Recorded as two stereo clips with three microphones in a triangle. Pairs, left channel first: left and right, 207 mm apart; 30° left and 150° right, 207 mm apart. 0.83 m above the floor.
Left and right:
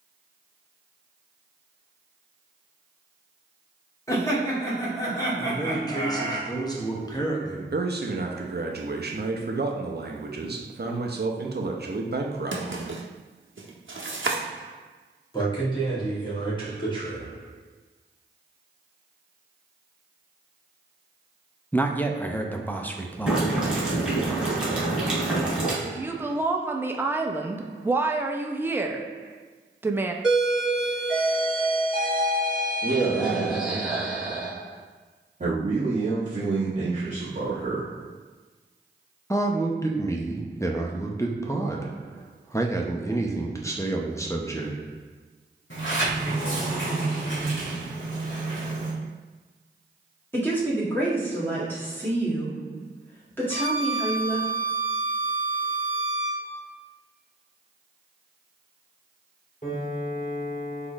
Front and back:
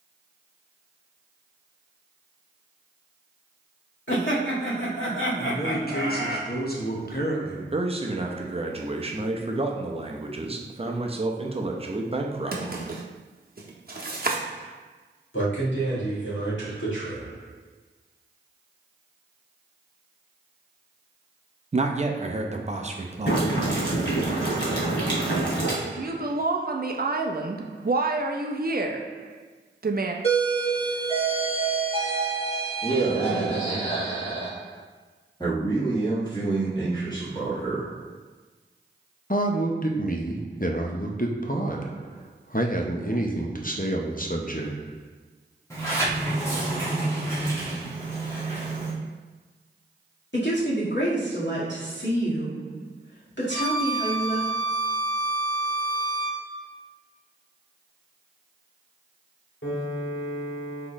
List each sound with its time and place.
4.1 s laughter: 15° left, 1.6 m
5.4 s a man speaking: 25° left, 0.8 m
7.7 s a man speaking: 95° right, 0.6 m
12.5 s a drawer: 105° right, 0.8 m
15.3 s a man speaking: 25° left, 1.9 m
21.7 s a man speaking: 170° left, 0.5 m
23.3 s boiling: 5° right, 2.0 m
25.8 s a woman speaking: 170° right, 0.5 m
30.2 s a doorbell: 5° right, 1.8 m
35.4 s a man speaking: 40° right, 1.3 m
39.3 s a man speaking: 25° left, 0.6 m
45.7 s a sliding door: 105° left, 1.4 m
50.3 s a woman speaking: 10° left, 1.8 m
53.5 s a violin: 50° left, 1.5 m
59.6 s a piano: 40° left, 1.2 m